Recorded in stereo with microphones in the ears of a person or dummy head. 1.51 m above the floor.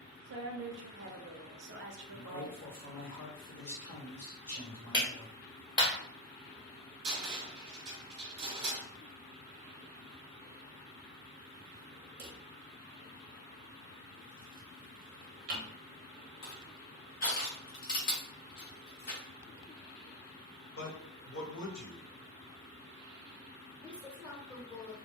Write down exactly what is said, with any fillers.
So I moved to Patagonia, so as to I'm grateful for my heart for this time to change my life. But what would you?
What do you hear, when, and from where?
0.2 s a woman speaking: 60° right (ahead or behind), 0.5 m
2.1 s a man speaking: 45° left (ahead or behind), 1.1 m
4.9 s a clap: 25° left (ahead or behind), 1.1 m
7.0 s a cupboard door: 30° right (ahead or behind), 0.6 m
12.2 s a drawer: 45° right (ahead or behind), 0.8 m
16.4 s crushing: 50° left (ahead or behind), 1.0 m
20.8 s a man speaking: 75° left (ahead or behind), 1.3 m
23.8 s a woman speaking: 10° left (ahead or behind), 1.0 m